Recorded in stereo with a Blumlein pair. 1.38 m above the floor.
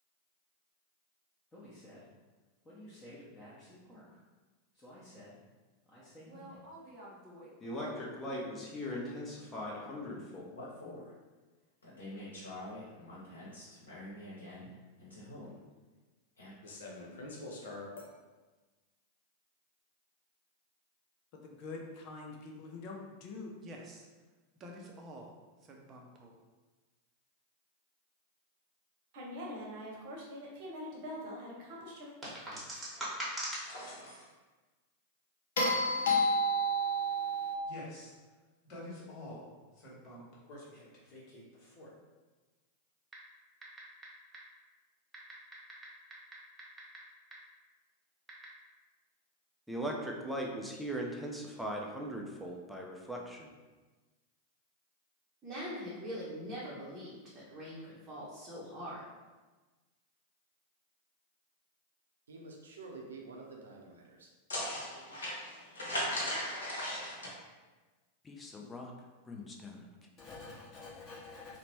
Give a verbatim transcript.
Billy said, "What do you say to Battersea Park?" So I said, "I say Well, nothing." I'll be out of the way. The electric light was here intensified a hundredfold. What for? That they may try a month hence to marry me again, and to whom? And The seven principal star. But the good, kind people who don't do... Yes, that is all, said Banto. Henrietta and I, of course, knew that Fiametta de Belleville had accomplished her... Yes, that is all, said Banto. Of course, we had to vacate the fort. The electric light was here intensified a hundredfold by reflection. Nan had really never believed that rain could fall so hard. He must surely be one of the dynamiters. Piece of rock, brimstone.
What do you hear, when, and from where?
1.5 s a man speaking: 10° left, 0.9 m
6.2 s a woman speaking: 35° right, 1.0 m
7.6 s a man speaking: 15° left, 0.8 m
10.5 s a man speaking: 65° left, 1.0 m
16.6 s a man speaking: 60° left, 0.8 m
18.0 s a clink: 60° left, 0.8 m
21.3 s a man speaking: 45° left, 0.6 m
23.6 s a man speaking: 30° right, 0.6 m
29.1 s a woman speaking: 50° right, 0.9 m
32.2 s a crack: 10° right, 1.2 m
33.6 s a drawer: 60° left, 1.5 m
35.6 s a doorbell: 60° left, 0.6 m
37.6 s a man speaking: 40° left, 1.4 m
40.5 s a man speaking: 40° left, 1.2 m
43.1 s typing on a keyboard: 15° right, 0.8 m
49.7 s a man speaking: straight ahead, 0.5 m
55.4 s a woman speaking: 20° right, 0.9 m
62.3 s a man speaking: 65° right, 0.6 m
64.5 s knocking: 65° left, 0.9 m
68.2 s a man speaking: 15° left, 0.5 m
70.2 s writing: 20° left, 1.0 m